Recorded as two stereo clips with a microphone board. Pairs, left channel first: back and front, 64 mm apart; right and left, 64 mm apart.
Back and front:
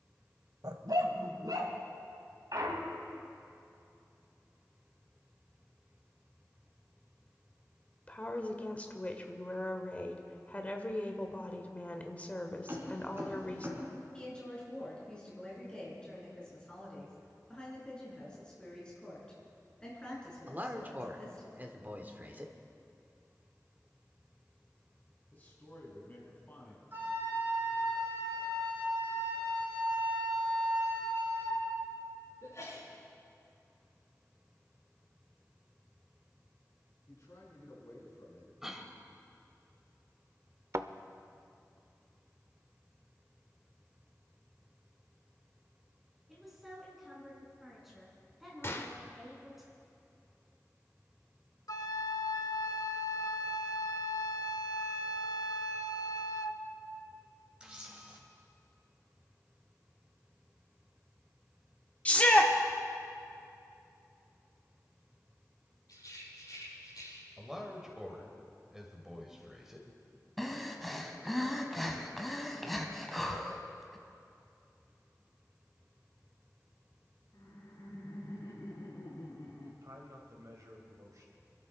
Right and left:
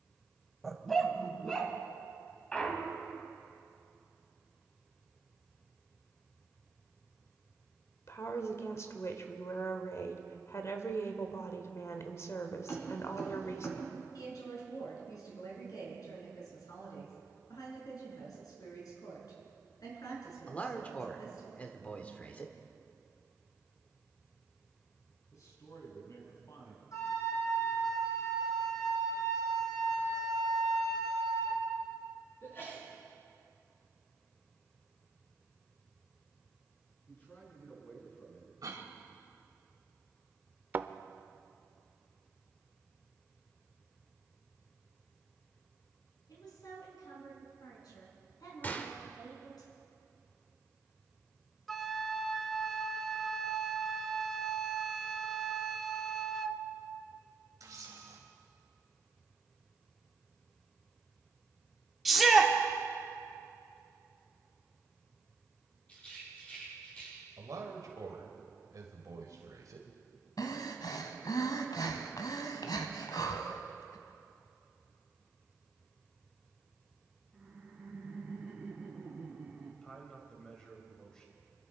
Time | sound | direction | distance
0.6 | a dog barking | straight ahead | 0.8 m
2.5 | a clunk | 15° right | 1.5 m
8.1 | a woman speaking | 115° right | 1.3 m
12.7 | keys jangling | 50° right | 3 m
14.1 | a woman speaking | 105° right | 5 m
20.5 | a man speaking | 40° right | 1.4 m
25.3 | a man speaking | 115° right | 4 m
26.9 | a flute | 55° right | 4.5 m
32.4 | a sneeze | 140° right | 6.5 m
37.1 | a man speaking | 150° right | 5 m
38.6 | a cough | 80° left | 1.9 m
40.7 | a thud | 35° left | 0.5 m
46.3 | a woman speaking | 85° right | 5 m
48.6 | a gunshot | 145° right | 1.1 m
51.7 | a flute | 175° right | 0.7 m
57.6 | a camera shutter | 75° left | 2.5 m
62.0 | a shout | straight behind | 1.3 m
65.9 | a rattle | 160° right | 6 m
67.4 | a man speaking | 80° left | 2.5 m
70.4 | breathing | 90° right | 1.3 m
77.3 | laughter | straight behind | 3 m
79.8 | a man speaking | 10° right | 3 m